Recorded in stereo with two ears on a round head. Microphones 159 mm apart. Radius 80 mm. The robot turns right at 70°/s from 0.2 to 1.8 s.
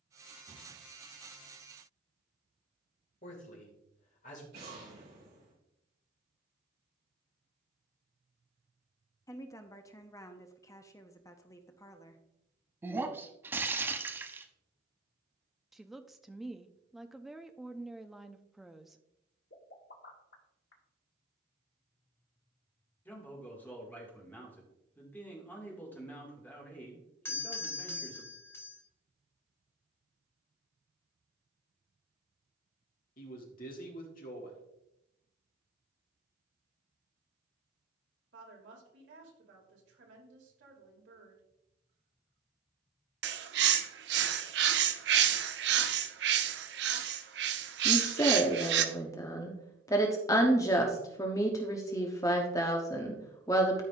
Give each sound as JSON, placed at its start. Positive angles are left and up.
{"t": 0.5, "sound": "a cupboard door", "side_deg": -15, "distance_m": 3.0}
{"t": 3.2, "sound": "a man speaking", "side_deg": 45, "distance_m": 2.5}
{"t": 4.5, "sound": "an explosion", "side_deg": -60, "distance_m": 4.0}
{"t": 9.3, "sound": "a woman speaking", "side_deg": 20, "distance_m": 0.6}
{"t": 12.8, "sound": "breaking glass", "side_deg": -10, "distance_m": 0.8}
{"t": 15.7, "sound": "a woman speaking", "side_deg": 0, "distance_m": 0.5}
{"t": 19.5, "sound": "a pop", "side_deg": 60, "distance_m": 1.5}
{"t": 23.1, "sound": "a man speaking", "side_deg": 10, "distance_m": 2.0}
{"t": 27.2, "sound": "a doorbell", "side_deg": 15, "distance_m": 1.0}
{"t": 33.2, "sound": "a man speaking", "side_deg": 50, "distance_m": 1.9}
{"t": 38.3, "sound": "a woman speaking", "side_deg": -70, "distance_m": 2.5}
{"t": 43.2, "sound": "a bird", "side_deg": -65, "distance_m": 0.7}
{"t": 47.9, "sound": "a woman speaking", "side_deg": 20, "distance_m": 1.0}